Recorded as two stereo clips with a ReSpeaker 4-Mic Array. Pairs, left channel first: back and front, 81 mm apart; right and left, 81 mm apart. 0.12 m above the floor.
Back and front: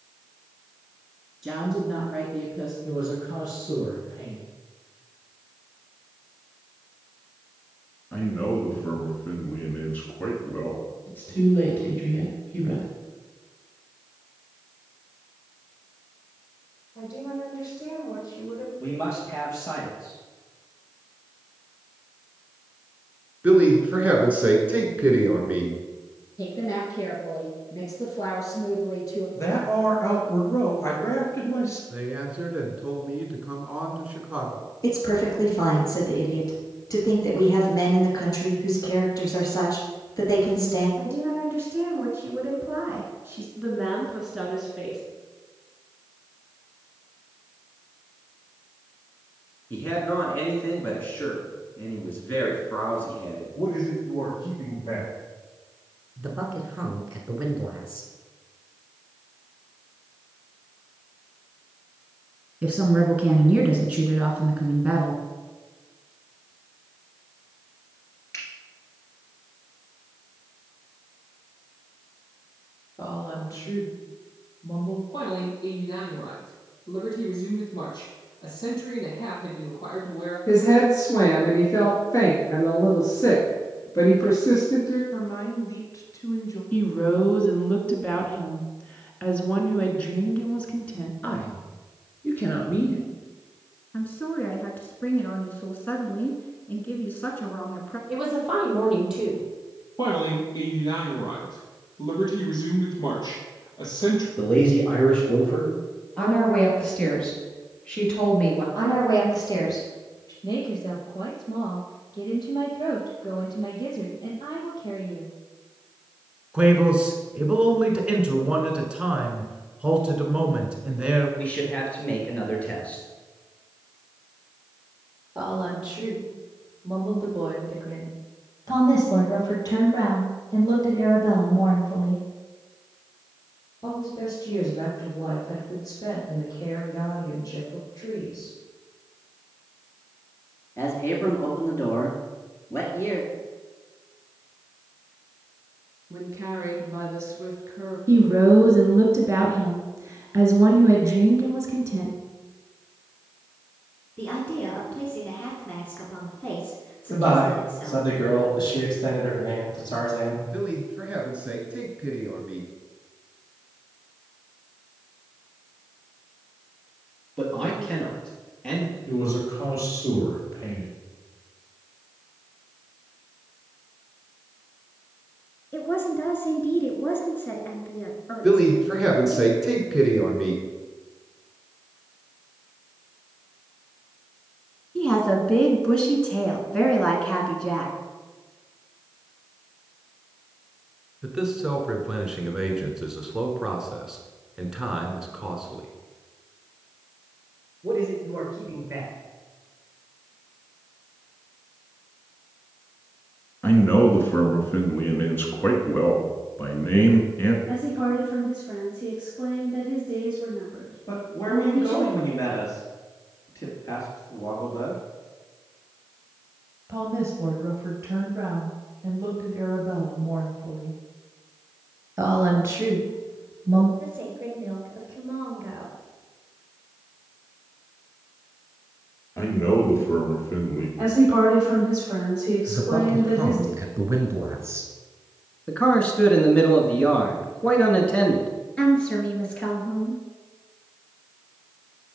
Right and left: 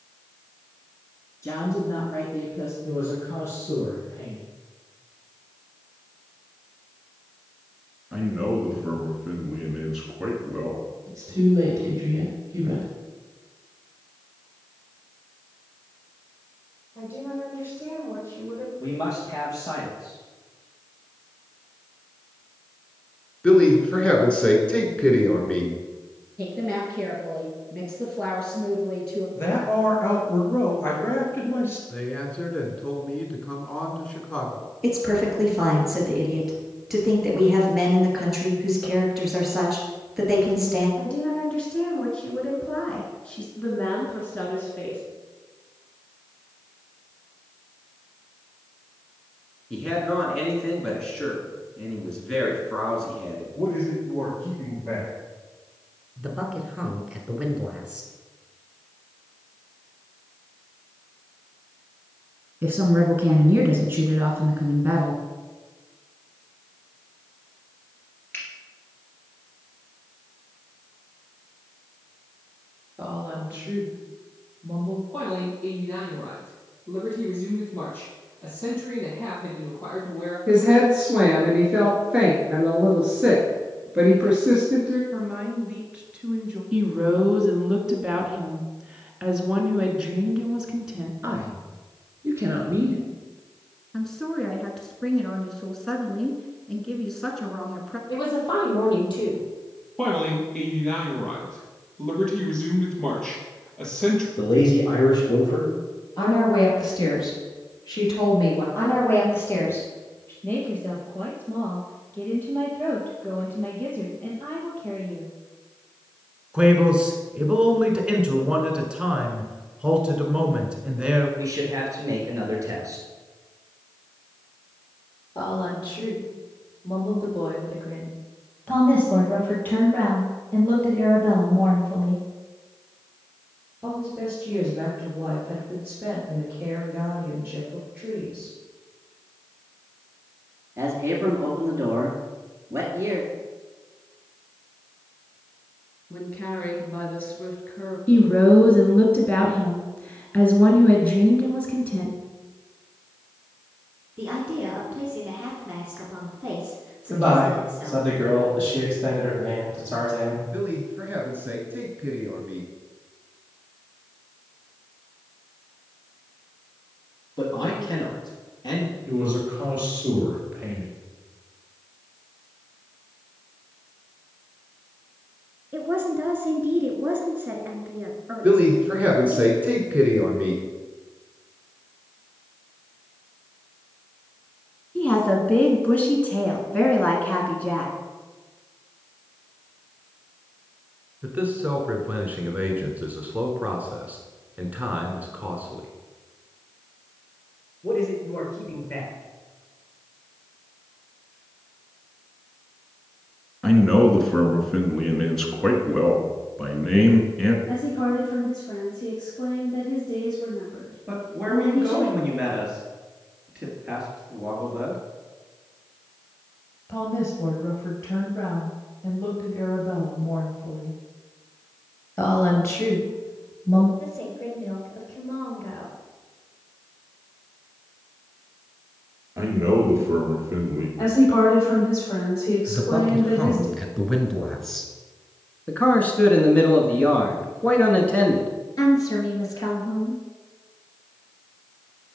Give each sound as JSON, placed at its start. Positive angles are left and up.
{"t": 1.4, "sound": "a woman speaking", "azimuth_deg": -85, "distance_m": 1.4}
{"t": 2.8, "sound": "a man speaking", "azimuth_deg": -140, "distance_m": 3.0}
{"t": 8.1, "sound": "a man speaking", "azimuth_deg": 160, "distance_m": 1.4}
{"t": 11.1, "sound": "a woman speaking", "azimuth_deg": 120, "distance_m": 2.5}
{"t": 16.9, "sound": "a woman speaking", "azimuth_deg": -145, "distance_m": 3.5}
{"t": 18.8, "sound": "a man speaking", "azimuth_deg": -125, "distance_m": 3.5}
{"t": 23.4, "sound": "a man speaking", "azimuth_deg": -35, "distance_m": 1.3}
{"t": 26.4, "sound": "a woman speaking", "azimuth_deg": -165, "distance_m": 2.5}
{"t": 29.4, "sound": "a man speaking", "azimuth_deg": -140, "distance_m": 2.0}
{"t": 31.9, "sound": "a man speaking", "azimuth_deg": -40, "distance_m": 1.2}
{"t": 34.8, "sound": "a woman speaking", "azimuth_deg": 175, "distance_m": 2.5}
{"t": 41.0, "sound": "a woman speaking", "azimuth_deg": -25, "distance_m": 1.7}
{"t": 43.6, "sound": "a woman speaking", "azimuth_deg": -75, "distance_m": 1.3}
{"t": 49.7, "sound": "a man speaking", "azimuth_deg": -165, "distance_m": 1.8}
{"t": 53.5, "sound": "a man speaking", "azimuth_deg": -160, "distance_m": 3.0}
{"t": 56.2, "sound": "a man speaking", "azimuth_deg": 5, "distance_m": 1.1}
{"t": 62.6, "sound": "a woman speaking", "azimuth_deg": 70, "distance_m": 1.8}
{"t": 68.3, "sound": "a finger snap", "azimuth_deg": -145, "distance_m": 2.0}
{"t": 73.0, "sound": "a woman speaking", "azimuth_deg": 160, "distance_m": 2.5}
{"t": 75.1, "sound": "a man speaking", "azimuth_deg": -160, "distance_m": 3.0}
{"t": 80.5, "sound": "a woman speaking", "azimuth_deg": 160, "distance_m": 2.0}
{"t": 85.1, "sound": "a woman speaking", "azimuth_deg": 160, "distance_m": 1.6}
{"t": 86.7, "sound": "a woman speaking", "azimuth_deg": 150, "distance_m": 1.2}
{"t": 91.2, "sound": "a woman speaking", "azimuth_deg": 130, "distance_m": 1.5}
{"t": 93.9, "sound": "a woman speaking", "azimuth_deg": -170, "distance_m": 1.1}
{"t": 98.1, "sound": "a woman speaking", "azimuth_deg": -80, "distance_m": 3.0}
{"t": 100.0, "sound": "a man speaking", "azimuth_deg": -170, "distance_m": 2.5}
{"t": 104.4, "sound": "a man speaking", "azimuth_deg": -105, "distance_m": 3.0}
{"t": 106.2, "sound": "a woman speaking", "azimuth_deg": -105, "distance_m": 2.5}
{"t": 108.8, "sound": "a woman speaking", "azimuth_deg": -145, "distance_m": 2.5}
{"t": 110.4, "sound": "a woman speaking", "azimuth_deg": -155, "distance_m": 3.0}
{"t": 116.5, "sound": "a man speaking", "azimuth_deg": 40, "distance_m": 1.2}
{"t": 121.4, "sound": "a man speaking", "azimuth_deg": 115, "distance_m": 1.6}
{"t": 125.3, "sound": "a woman speaking", "azimuth_deg": -75, "distance_m": 3.5}
{"t": 128.7, "sound": "a woman speaking", "azimuth_deg": -155, "distance_m": 3.0}
{"t": 133.8, "sound": "a woman speaking", "azimuth_deg": 165, "distance_m": 2.5}
{"t": 140.8, "sound": "a man speaking", "azimuth_deg": 135, "distance_m": 1.7}
{"t": 146.1, "sound": "a woman speaking", "azimuth_deg": -35, "distance_m": 1.8}
{"t": 148.1, "sound": "a woman speaking", "azimuth_deg": -30, "distance_m": 1.9}
{"t": 154.2, "sound": "a woman speaking", "azimuth_deg": 135, "distance_m": 1.7}
{"t": 157.1, "sound": "a man speaking", "azimuth_deg": -160, "distance_m": 3.5}
{"t": 160.5, "sound": "a man speaking", "azimuth_deg": 55, "distance_m": 1.3}
{"t": 167.4, "sound": "a man speaking", "azimuth_deg": -100, "distance_m": 2.5}
{"t": 169.1, "sound": "a man speaking", "azimuth_deg": 155, "distance_m": 2.5}
{"t": 175.7, "sound": "a woman speaking", "azimuth_deg": 135, "distance_m": 1.3}
{"t": 178.4, "sound": "a man speaking", "azimuth_deg": 80, "distance_m": 1.2}
{"t": 184.9, "sound": "a woman speaking", "azimuth_deg": -120, "distance_m": 1.3}
{"t": 191.2, "sound": "a man speaking", "azimuth_deg": 70, "distance_m": 1.1}
{"t": 197.8, "sound": "a man speaking", "azimuth_deg": -60, "distance_m": 1.9}
{"t": 203.6, "sound": "a man speaking", "azimuth_deg": -170, "distance_m": 1.2}
{"t": 207.7, "sound": "a woman speaking", "azimuth_deg": -75, "distance_m": 2.0}
{"t": 211.1, "sound": "a man speaking", "azimuth_deg": 165, "distance_m": 2.5}
{"t": 216.9, "sound": "a woman speaking", "azimuth_deg": -45, "distance_m": 1.9}
{"t": 222.2, "sound": "a woman speaking", "azimuth_deg": -50, "distance_m": 2.0}
{"t": 224.0, "sound": "a woman speaking", "azimuth_deg": -55, "distance_m": 1.9}
{"t": 229.4, "sound": "a man speaking", "azimuth_deg": 135, "distance_m": 1.9}
{"t": 231.0, "sound": "a woman speaking", "azimuth_deg": -65, "distance_m": 3.5}
{"t": 232.7, "sound": "a man speaking", "azimuth_deg": -5, "distance_m": 1.2}
{"t": 235.7, "sound": "a man speaking", "azimuth_deg": -130, "distance_m": 1.1}
{"t": 238.8, "sound": "a woman speaking", "azimuth_deg": -105, "distance_m": 1.8}